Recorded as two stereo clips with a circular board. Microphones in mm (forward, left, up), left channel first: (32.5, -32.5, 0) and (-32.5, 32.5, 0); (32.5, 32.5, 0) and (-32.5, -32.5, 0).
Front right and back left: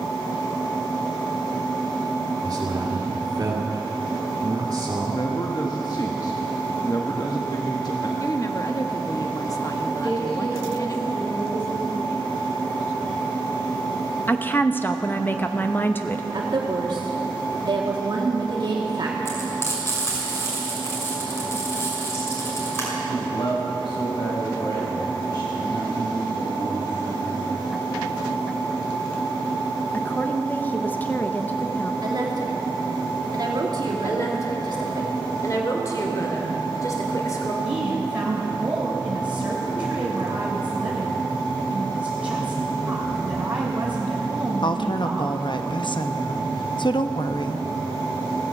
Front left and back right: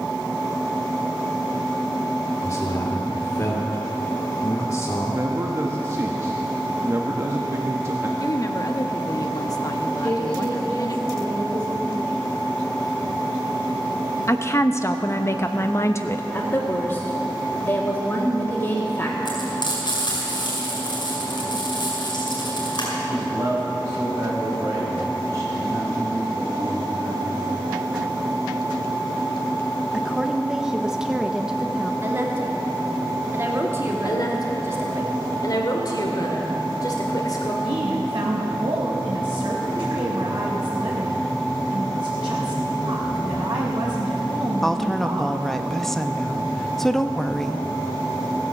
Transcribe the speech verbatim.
Cela fem, cent. Never does it cease. Never does it begin to end. Do you remember other people you once thought you loved and wondered what they do? I can stop when I make up my mind to it. At the worst, there was one mitigating factor. Love so badly for Accordingly, he was carried into the town. A letter. And I wrote to you a letter, just a quick. And I wrote to your brother, just a quick scroll. He found a hole in a certain tree where I was living. It was just odd that I wasn't at home. I'll turn up all right by sundown, so don't worry.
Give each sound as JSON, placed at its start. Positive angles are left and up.
{"t": 2.4, "sound": "a man speaking", "azimuth_deg": 85, "distance_m": 2.5}
{"t": 5.0, "sound": "a man speaking", "azimuth_deg": -80, "distance_m": 1.0}
{"t": 8.2, "sound": "a woman speaking", "azimuth_deg": 0, "distance_m": 1.1}
{"t": 10.0, "sound": "a woman speaking", "azimuth_deg": -35, "distance_m": 5.5}
{"t": 14.3, "sound": "a woman speaking", "azimuth_deg": 10, "distance_m": 0.8}
{"t": 16.3, "sound": "a woman speaking", "azimuth_deg": 100, "distance_m": 1.5}
{"t": 19.2, "sound": "frying", "azimuth_deg": 15, "distance_m": 5.5}
{"t": 23.0, "sound": "a man speaking", "azimuth_deg": -80, "distance_m": 5.0}
{"t": 29.9, "sound": "a woman speaking", "azimuth_deg": -70, "distance_m": 0.8}
{"t": 32.0, "sound": "a woman speaking", "azimuth_deg": 170, "distance_m": 2.5}
{"t": 34.0, "sound": "a woman speaking", "azimuth_deg": 5, "distance_m": 2.5}
{"t": 37.6, "sound": "a woman speaking", "azimuth_deg": -155, "distance_m": 3.0}
{"t": 44.6, "sound": "a woman speaking", "azimuth_deg": -40, "distance_m": 0.7}